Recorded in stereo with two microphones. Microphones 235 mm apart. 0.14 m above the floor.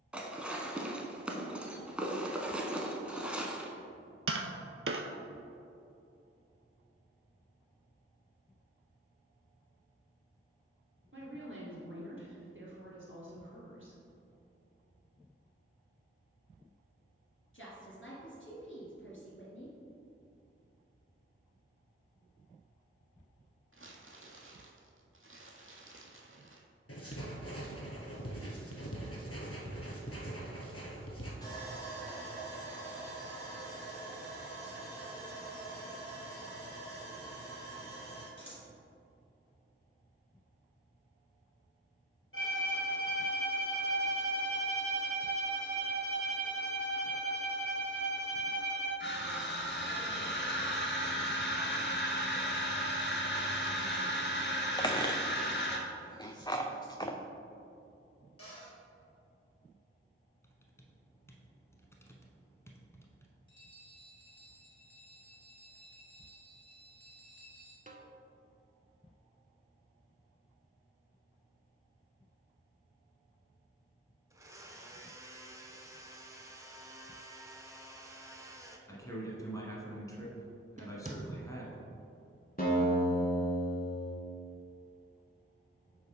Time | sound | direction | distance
0.1 | dishes clattering | 5° right (ahead or behind) | 0.7 m
4.3 | tapping | 60° right (ahead or behind) | 0.5 m
11.1 | a woman speaking | 55° right (ahead or behind) | 1.9 m
17.5 | a woman speaking | 55° left (ahead or behind) | 2 m
23.7 | crumpling | 60° right (ahead or behind) | 0.8 m
26.9 | writing | 70° left (ahead or behind) | 1.1 m
31.4 | sawing | 15° left (ahead or behind) | 1.7 m
38.4 | scissors | 45° right (ahead or behind) | 1.7 m
42.3 | a violin | 60° left (ahead or behind) | 1.9 m
49.0 | crushing | 50° left (ahead or behind) | 1.0 m
54.8 | a squeak | 15° left (ahead or behind) | 0.6 m
58.4 | a cupboard door | 70° left (ahead or behind) | 1.7 m
60.4 | typing on a keyboard | 10° left (ahead or behind) | 0.7 m
63.5 | a bell | 50° right (ahead or behind) | 1.5 m
67.9 | a snare drum | 30° right (ahead or behind) | 0.6 m
74.3 | a blender | 15° right (ahead or behind) | 0.5 m
78.9 | a man speaking | 15° left (ahead or behind) | 1.2 m
80.8 | a crack | 30° right (ahead or behind) | 0.8 m
82.6 | a guitar | 35° left (ahead or behind) | 1.3 m